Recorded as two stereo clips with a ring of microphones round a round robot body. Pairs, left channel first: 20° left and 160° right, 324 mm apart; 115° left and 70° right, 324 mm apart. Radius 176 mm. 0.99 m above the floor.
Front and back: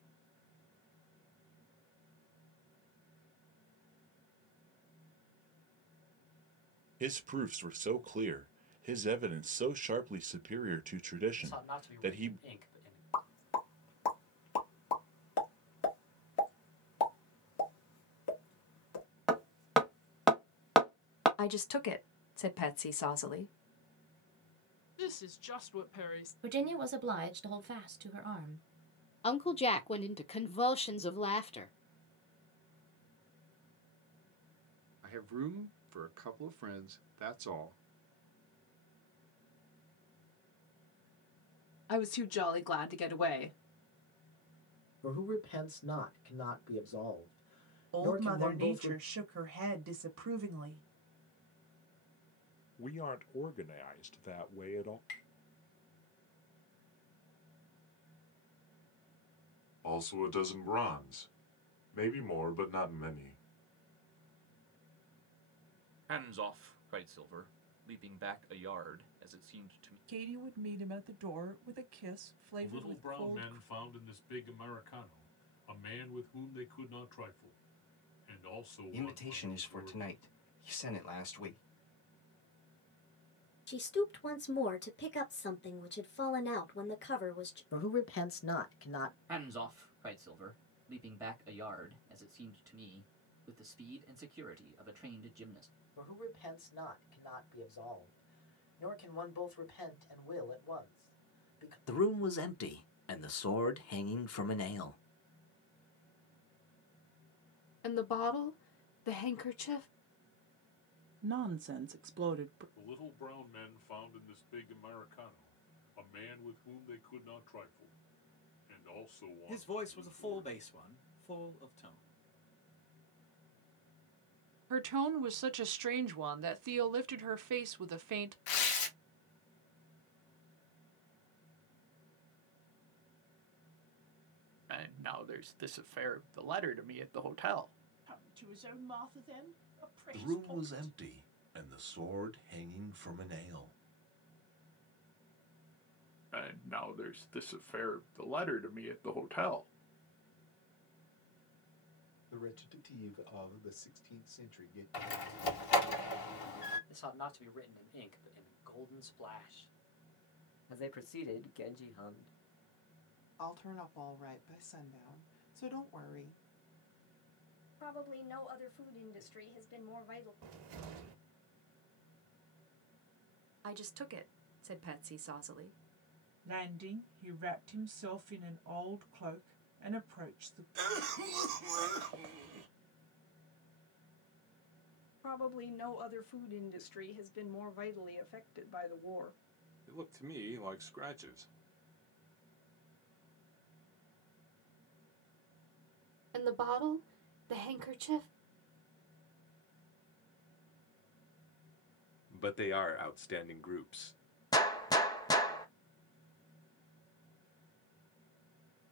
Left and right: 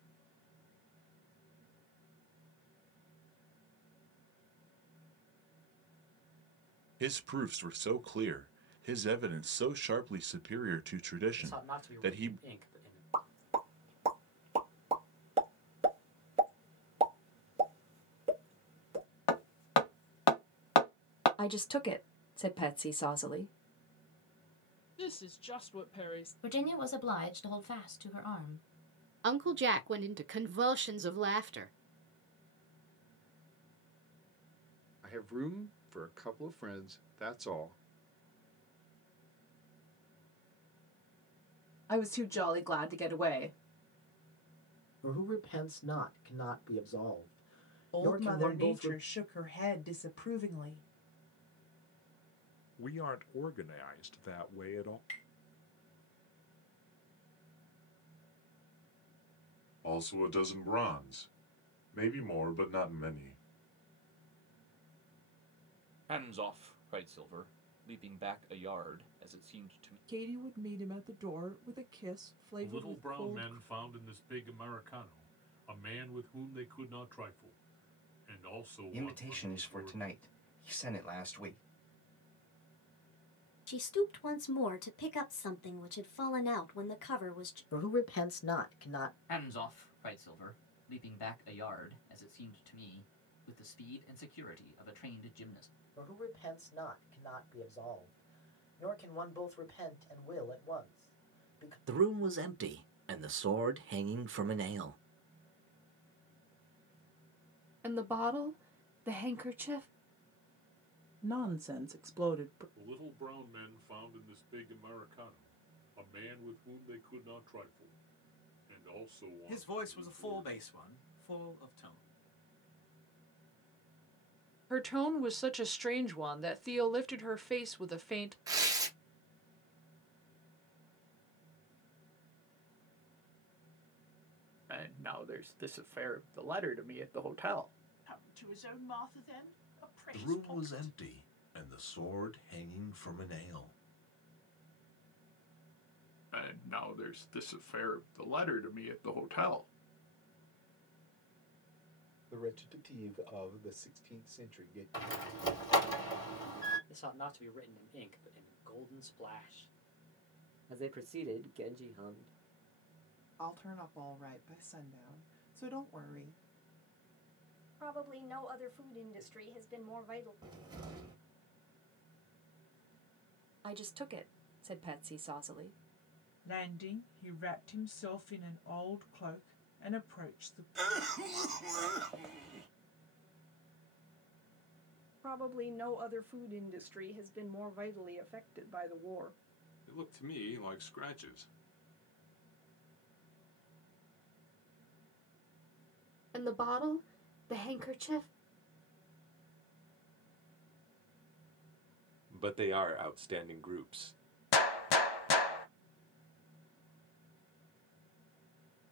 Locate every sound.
7.0 s a man speaking: 105° right, 0.7 m
11.4 s a man speaking: 15° left, 2.0 m
13.1 s a pop: 5° left, 1.4 m
19.3 s hammering: 115° left, 1.1 m
21.4 s a woman speaking: 40° left, 1.0 m
25.0 s a woman speaking: 40° left, 0.8 m
26.4 s a woman speaking: 145° left, 1.2 m
29.2 s a woman speaking: 40° right, 0.7 m
35.0 s a man speaking: 155° right, 0.8 m
41.9 s a woman speaking: 30° left, 1.5 m
45.0 s a man speaking: 60° left, 1.5 m
47.9 s a woman speaking: 160° left, 1.1 m
52.8 s a man speaking: 80° left, 0.6 m
55.1 s tapping: 40° left, 2 m
59.8 s a man speaking: 55° left, 1.7 m
66.1 s a man speaking: 130° right, 0.9 m
70.1 s a woman speaking: 145° right, 1.1 m
72.6 s a man speaking: 30° left, 2 m
78.9 s a man speaking: 25° left, 1.9 m
83.7 s a woman speaking: 80° left, 1.5 m
87.7 s a man speaking: 70° left, 0.9 m
89.3 s a man speaking: 120° left, 1.8 m
96.0 s a man speaking: 45° left, 2.5 m
101.9 s a man speaking: 15° right, 0.9 m
107.8 s a woman speaking: 15° left, 1.4 m
111.2 s a woman speaking: 145° right, 0.8 m
112.8 s a man speaking: 10° left, 1.5 m
119.5 s a man speaking: 90° left, 1.4 m
124.7 s a woman speaking: 160° right, 0.8 m
128.5 s tearing paper: 10° left, 0.9 m
134.7 s a man speaking: 150° right, 0.7 m
138.1 s a woman speaking: 125° left, 1.6 m
140.1 s a man speaking: 155° left, 1.2 m
146.3 s a man speaking: 105° left, 1.1 m
152.3 s a man speaking: 25° left, 1.8 m
154.9 s a door slam: 35° left, 2 m
156.9 s a man speaking: 45° left, 1.7 m
160.7 s a man speaking: 5° left, 0.8 m
163.4 s a woman speaking: 30° left, 1.4 m
167.8 s a woman speaking: 25° left, 1.9 m
170.4 s a cupboard door: 145° right, 0.8 m
173.6 s a woman speaking: 135° right, 0.9 m
176.4 s a woman speaking: 165° left, 1.1 m
180.8 s a cough: 155° right, 1.1 m
185.2 s a woman speaking: 15° left, 1.2 m
189.9 s a man speaking: 125° left, 1.1 m
196.3 s a woman speaking: 155° right, 0.9 m
202.3 s a man speaking: 5° right, 0.9 m
204.5 s a gunshot: 100° left, 0.6 m